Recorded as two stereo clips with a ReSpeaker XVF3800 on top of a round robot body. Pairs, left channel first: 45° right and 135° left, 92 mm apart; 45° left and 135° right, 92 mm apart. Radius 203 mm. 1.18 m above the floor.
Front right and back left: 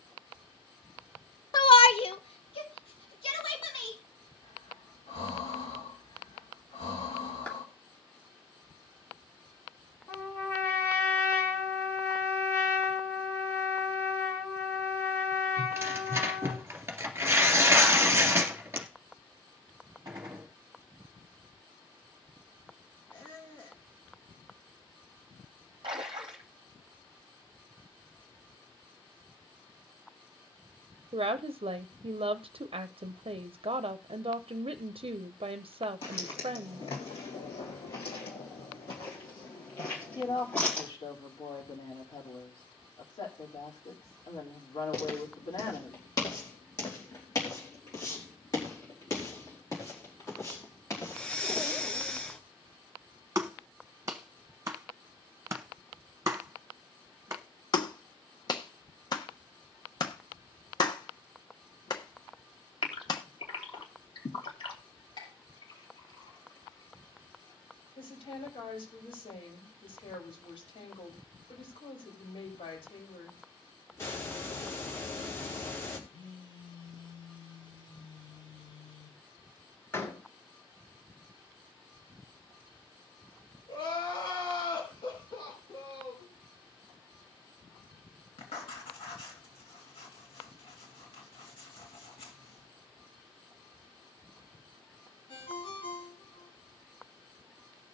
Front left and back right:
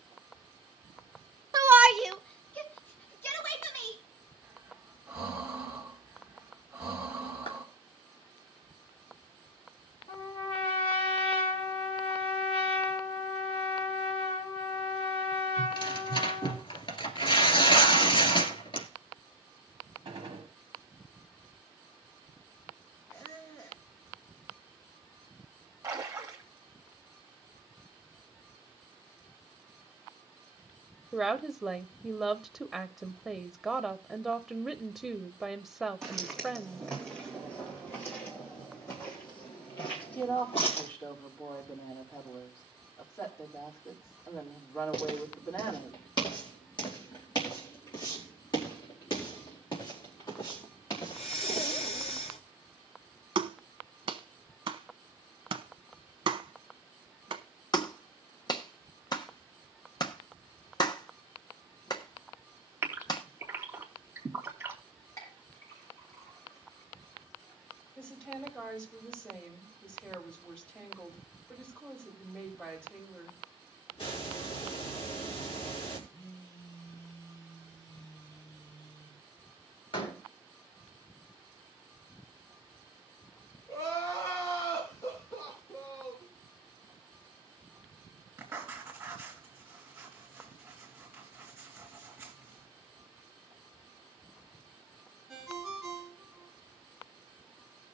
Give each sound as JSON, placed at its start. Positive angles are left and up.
{"t": 1.5, "sound": "a shout", "azimuth_deg": -90, "distance_m": 0.5}
{"t": 4.4, "sound": "breathing", "azimuth_deg": -60, "distance_m": 2.5}
{"t": 7.5, "sound": "a clap", "azimuth_deg": 30, "distance_m": 3.0}
{"t": 10.1, "sound": "a trumpet", "azimuth_deg": 20, "distance_m": 1.7}
{"t": 15.6, "sound": "tearing paper", "azimuth_deg": 70, "distance_m": 2.0}
{"t": 20.1, "sound": "a gunshot", "azimuth_deg": -165, "distance_m": 0.9}
{"t": 23.1, "sound": "a squeak", "azimuth_deg": -10, "distance_m": 2.5}
{"t": 25.8, "sound": "a splash", "azimuth_deg": 170, "distance_m": 0.7}
{"t": 31.1, "sound": "a woman speaking", "azimuth_deg": 135, "distance_m": 0.5}
{"t": 36.0, "sound": "footsteps", "azimuth_deg": -40, "distance_m": 4.0}
{"t": 40.1, "sound": "a woman speaking", "azimuth_deg": -15, "distance_m": 3.0}
{"t": 44.9, "sound": "footsteps", "azimuth_deg": 0, "distance_m": 2.5}
{"t": 51.1, "sound": "breathing", "azimuth_deg": 35, "distance_m": 0.5}
{"t": 53.4, "sound": "a clap", "azimuth_deg": -165, "distance_m": 0.9}
{"t": 57.7, "sound": "a clap", "azimuth_deg": 0, "distance_m": 1.0}
{"t": 62.8, "sound": "a gasp", "azimuth_deg": -65, "distance_m": 2.5}
{"t": 65.2, "sound": "a clink", "azimuth_deg": -10, "distance_m": 7.5}
{"t": 68.0, "sound": "a woman speaking", "azimuth_deg": -35, "distance_m": 5.0}
{"t": 74.0, "sound": "a hiss", "azimuth_deg": 15, "distance_m": 3.5}
{"t": 76.1, "sound": "a phone buzzing", "azimuth_deg": -15, "distance_m": 9.5}
{"t": 79.9, "sound": "a door slam", "azimuth_deg": 20, "distance_m": 5.5}
{"t": 83.7, "sound": "crying", "azimuth_deg": -15, "distance_m": 5.5}
{"t": 88.4, "sound": "writing", "azimuth_deg": -60, "distance_m": 3.0}
{"t": 95.3, "sound": "a ringtone", "azimuth_deg": -45, "distance_m": 6.5}